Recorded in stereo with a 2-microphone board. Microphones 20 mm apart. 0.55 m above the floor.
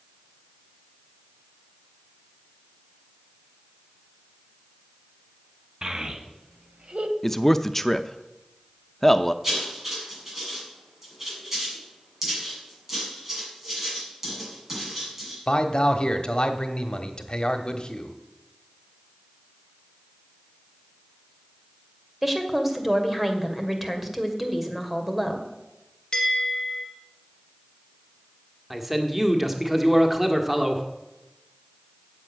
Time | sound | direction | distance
5.8 | a child speaking | 45° right (ahead or behind) | 1.8 m
7.2 | a man speaking | 10° left (ahead or behind) | 0.6 m
9.4 | writing | 15° right (ahead or behind) | 6 m
15.5 | a man speaking | 40° left (ahead or behind) | 1.2 m
22.2 | a woman speaking | 5° right (ahead or behind) | 2.0 m
26.1 | a bell | 30° left (ahead or behind) | 3 m
28.7 | a man speaking | 10° right (ahead or behind) | 1.6 m